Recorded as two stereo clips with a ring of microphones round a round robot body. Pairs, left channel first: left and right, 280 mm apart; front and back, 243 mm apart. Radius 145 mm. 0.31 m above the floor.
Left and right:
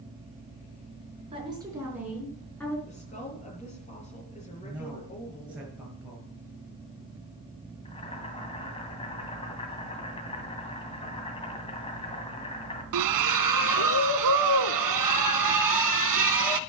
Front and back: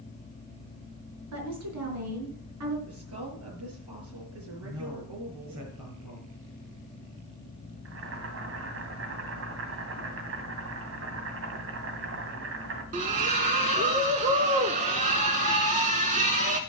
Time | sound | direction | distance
1.3 | a woman speaking | 160° right | 4.5 m
2.9 | a woman speaking | 155° left | 6.5 m
4.6 | a man speaking | 175° right | 7 m
7.8 | boiling | 160° left | 2 m
12.9 | a splash | 115° right | 0.6 m